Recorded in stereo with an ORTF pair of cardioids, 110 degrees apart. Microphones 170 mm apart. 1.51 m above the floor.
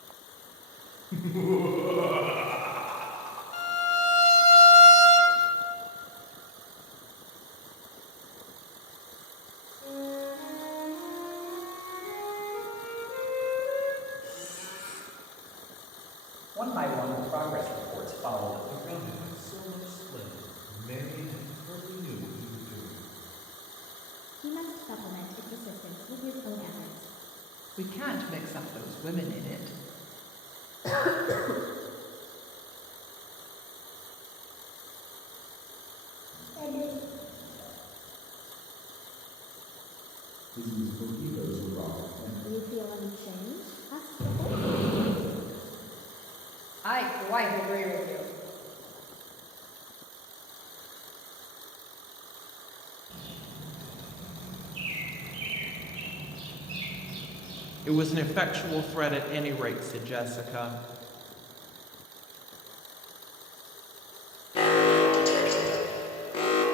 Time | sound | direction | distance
1.1 | laughter | 25° left | 1.0 m
3.5 | a violin | 45° left | 1.1 m
9.8 | a flute | 35° left | 3.5 m
14.2 | a squeak | 55° left | 2.0 m
16.6 | a man speaking | 5° right | 3.5 m
18.7 | a man speaking | straight ahead | 3.5 m
24.4 | a woman speaking | 45° left | 0.8 m
27.8 | a woman speaking | 5° left | 1.6 m
30.8 | a cough | 20° left | 1.0 m
36.3 | a child speaking | 15° left | 1.6 m
40.5 | a man speaking | 25° left | 2.5 m
42.4 | a woman speaking | 35° left | 0.7 m
44.2 | breathing | 15° left | 2.0 m
46.8 | a woman speaking | 10° left | 2.0 m
53.1 | a bird | 30° right | 1.7 m
57.9 | a woman speaking | 5° left | 1.0 m
64.5 | an alarm | 35° left | 1.4 m